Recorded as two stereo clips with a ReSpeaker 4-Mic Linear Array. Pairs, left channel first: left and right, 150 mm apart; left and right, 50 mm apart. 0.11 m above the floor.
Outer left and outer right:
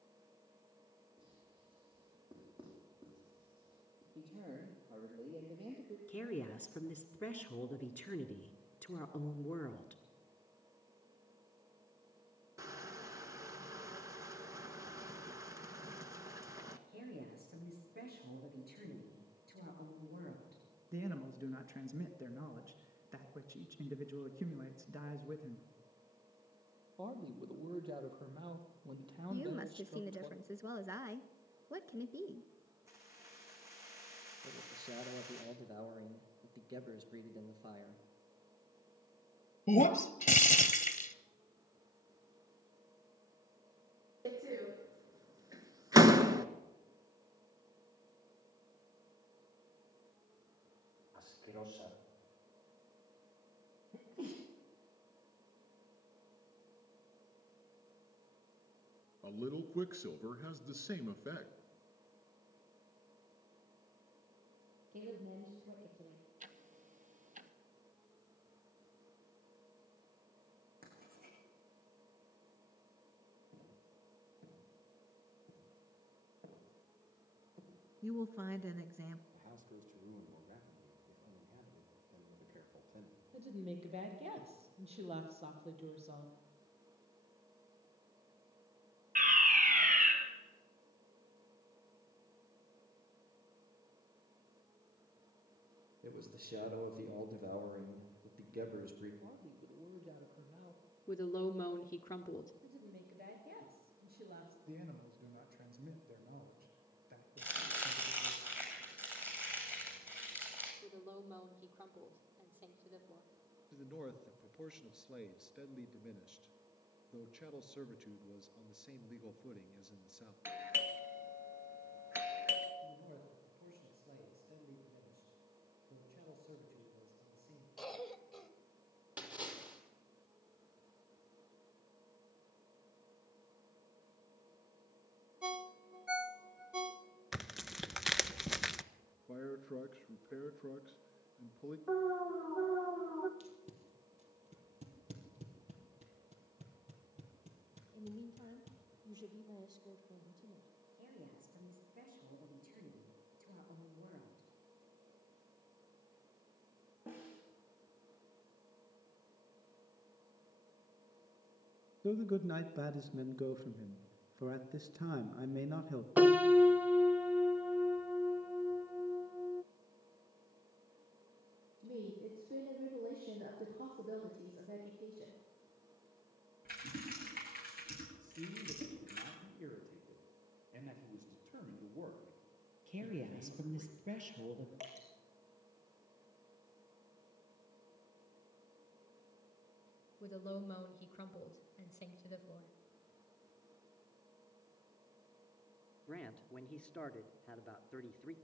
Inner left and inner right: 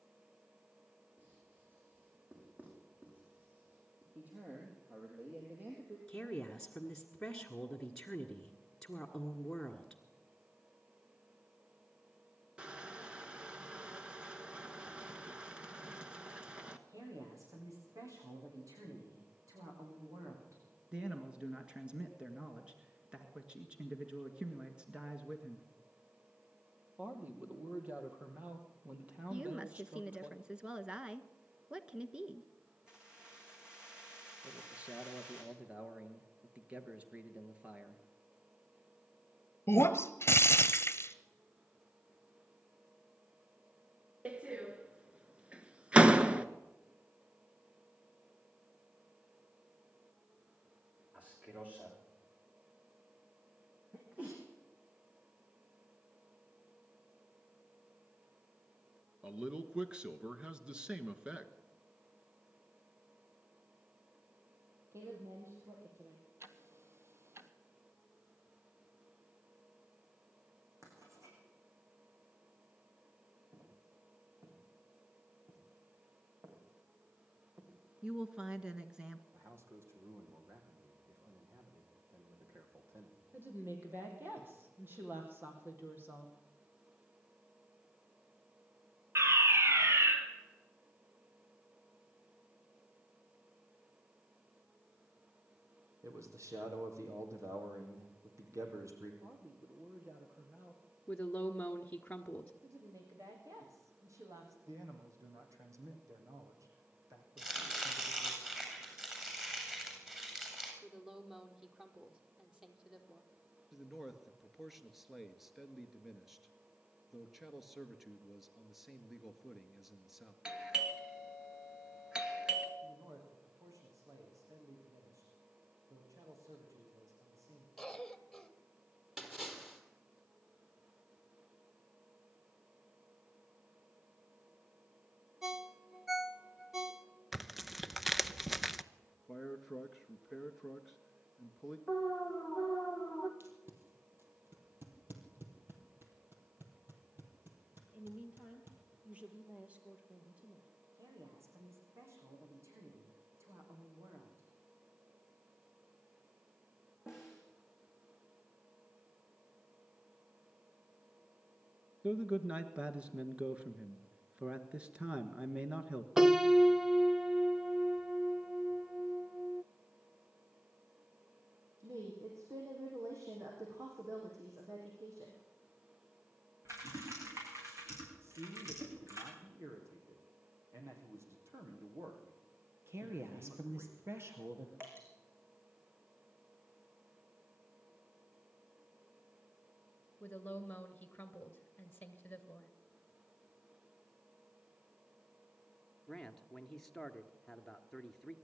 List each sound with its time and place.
1.2 s writing: 30° right (ahead or behind), 8 m
4.2 s a man speaking: 30° right (ahead or behind), 3.5 m
6.1 s a woman speaking: 10° left (ahead or behind), 1.7 m
12.6 s crushing: 20° right (ahead or behind), 1.5 m
16.9 s a woman speaking: 80° right, 9.5 m
20.9 s a man speaking: 20° right (ahead or behind), 1.8 m
27.0 s a man speaking: 30° right (ahead or behind), 3 m
29.3 s a woman speaking: 20° right (ahead or behind), 1.1 m
32.9 s keys jangling: 20° right (ahead or behind), 4.5 m
34.4 s a man speaking: 25° right (ahead or behind), 2 m
39.7 s breaking glass: 50° left (ahead or behind), 1.2 m
44.2 s a door slam: 20° right (ahead or behind), 1.0 m
51.1 s a man speaking: 30° right (ahead or behind), 7.5 m
53.9 s a sneeze: 30° right (ahead or behind), 5.5 m
59.2 s a man speaking: 20° right (ahead or behind), 1.4 m
64.9 s a woman speaking: 55° right (ahead or behind), 4 m
66.4 s ticking: 55° right (ahead or behind), 1.1 m
70.8 s writing: 65° right (ahead or behind), 7.5 m
73.5 s footsteps: 75° right (ahead or behind), 6.5 m; by 77.8 s 55° right (ahead or behind), 6 m
78.0 s a woman speaking: 15° right (ahead or behind), 1.4 m
79.3 s a man speaking: 55° right (ahead or behind), 4 m
83.3 s a woman speaking: 40° right (ahead or behind), 4.5 m
89.2 s a fire alarm: 55° right (ahead or behind), 3.5 m
96.0 s a man speaking: 70° right (ahead or behind), 4.5 m
99.2 s a man speaking: 45° right (ahead or behind), 3 m
101.1 s a woman speaking: 20° left (ahead or behind), 1.4 m
102.6 s a woman speaking: 75° right (ahead or behind), 6 m
104.7 s a man speaking: 75° right (ahead or behind), 4 m
107.4 s chopping: 15° right (ahead or behind), 8 m
110.8 s a woman speaking: 10° right (ahead or behind), 3 m
113.7 s a man speaking: 5° right (ahead or behind), 1.7 m
120.5 s a doorbell: 15° right (ahead or behind), 3 m
122.8 s a man speaking: 80° right, 6 m
127.8 s a cough: centre (ahead or behind), 2.5 m
129.2 s a splash: 10° right (ahead or behind), 3.5 m
135.4 s a ringtone: 5° right (ahead or behind), 1.3 m
137.3 s tearing paper: centre (ahead or behind), 0.8 m
139.3 s a man speaking: centre (ahead or behind), 1.3 m
141.9 s an alarm: 5° left (ahead or behind), 1.3 m
143.4 s tape being pulled: 45° right (ahead or behind), 3 m
147.9 s a woman speaking: 25° right (ahead or behind), 3.5 m
150.9 s a woman speaking: 60° right (ahead or behind), 6.5 m
157.1 s a snare drum: 15° right (ahead or behind), 6 m
162.0 s a man speaking: 20° right (ahead or behind), 1.7 m
166.2 s a piano: 10° right (ahead or behind), 0.6 m
171.8 s a woman speaking: 70° right (ahead or behind), 4.5 m
176.7 s typing on a keyboard: 65° right (ahead or behind), 7.5 m
178.2 s a man speaking: 55° right (ahead or behind), 4.5 m
182.9 s a woman speaking: 50° right (ahead or behind), 3 m
184.8 s dripping: 45° right (ahead or behind), 5 m
190.2 s a woman speaking: 25° left (ahead or behind), 1.8 m
196.1 s a man speaking: 5° left (ahead or behind), 1.5 m